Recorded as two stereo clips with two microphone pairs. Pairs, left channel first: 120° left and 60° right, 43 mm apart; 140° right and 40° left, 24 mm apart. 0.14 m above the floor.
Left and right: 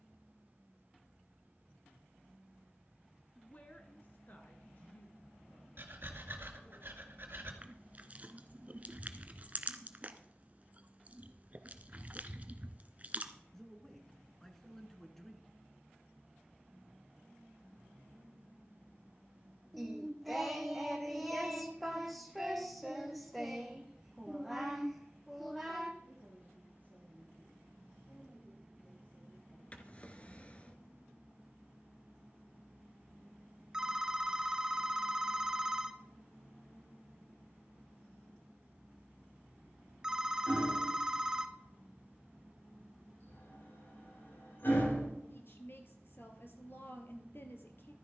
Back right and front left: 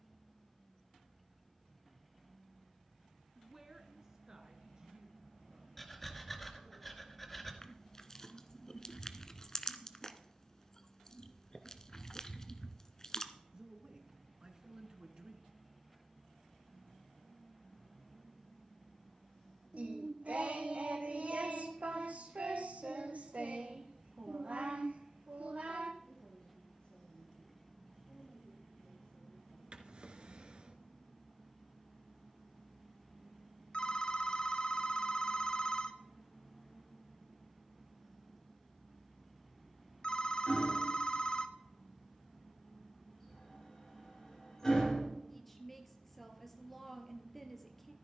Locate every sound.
3.4 s a woman speaking: 120° left, 1.4 m; by 6.8 s 85° left, 3.5 m
5.8 s breathing: 50° right, 2 m
7.6 s crushing: 85° right, 0.9 m
13.5 s a man speaking: 45° left, 2 m
19.7 s singing: 30° left, 1.8 m
26.0 s a man speaking: 170° left, 9.5 m
29.7 s a drawer: 70° left, 1.3 m
33.7 s a phone ringing: 125° right, 0.9 m
40.5 s hammering: 155° left, 9 m
45.3 s a woman speaking: 140° left, 2.5 m